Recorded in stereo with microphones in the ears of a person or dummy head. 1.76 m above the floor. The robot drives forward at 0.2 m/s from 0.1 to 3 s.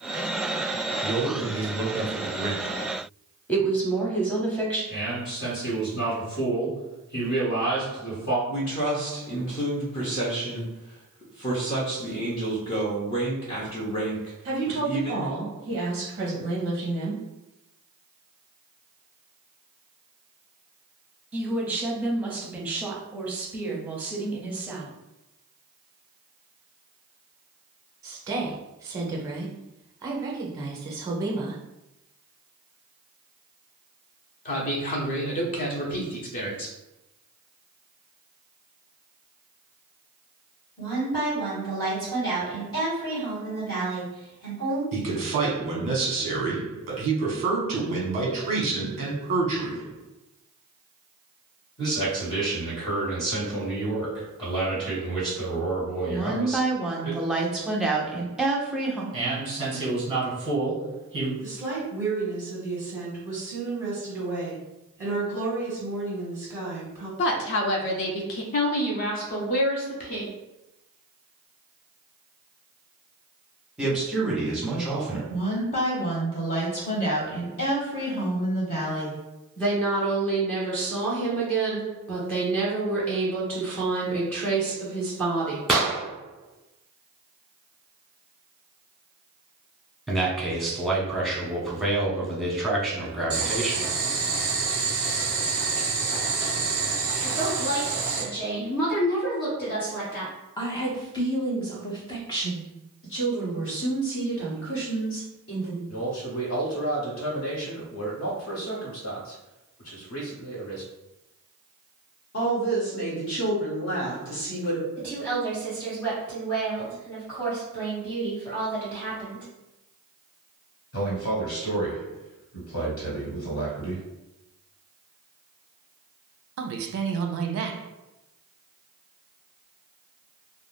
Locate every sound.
1.0 s a man speaking: 15° right (ahead or behind), 0.7 m; by 2.7 s 25° right (ahead or behind), 0.5 m
3.5 s a woman speaking: 10° left (ahead or behind), 0.7 m
4.9 s a man speaking: 55° left (ahead or behind), 1.1 m
8.5 s a man speaking: 25° left (ahead or behind), 0.6 m
14.4 s a woman speaking: 30° right (ahead or behind), 0.8 m
21.3 s a woman speaking: 10° right (ahead or behind), 0.6 m
28.0 s a woman speaking: 20° right (ahead or behind), 0.6 m
34.5 s a man speaking: 40° left (ahead or behind), 0.7 m
40.8 s a woman speaking: 20° left (ahead or behind), 1.6 m
44.9 s a man speaking: 40° right (ahead or behind), 1.1 m
51.8 s a man speaking: 25° left (ahead or behind), 1.5 m
56.1 s a woman speaking: centre (ahead or behind), 0.5 m
59.1 s a man speaking: 30° right (ahead or behind), 1.4 m
61.4 s a woman speaking: 15° right (ahead or behind), 1.5 m
67.2 s a woman speaking: 65° left (ahead or behind), 0.5 m
68.5 s a woman speaking: 45° left (ahead or behind), 0.7 m
73.8 s a man speaking: centre (ahead or behind), 0.9 m
75.3 s a woman speaking: 40° left (ahead or behind), 1.0 m
79.6 s a woman speaking: 10° left (ahead or behind), 0.7 m
85.7 s an explosion: 5° right (ahead or behind), 0.9 m
90.1 s a man speaking: centre (ahead or behind), 0.8 m
93.3 s boiling: 5° left (ahead or behind), 2.0 m
97.2 s a woman speaking: 50° left (ahead or behind), 1.0 m
100.6 s a woman speaking: 25° left (ahead or behind), 0.6 m
103.0 s a woman speaking: 65° left (ahead or behind), 1.2 m
105.9 s a man speaking: 80° left, 0.9 m
112.3 s a woman speaking: 55° left (ahead or behind), 1.1 m
115.0 s a woman speaking: 10° left (ahead or behind), 1.7 m
120.9 s a man speaking: 80° left, 1.3 m
126.6 s a man speaking: 75° right (ahead or behind), 0.5 m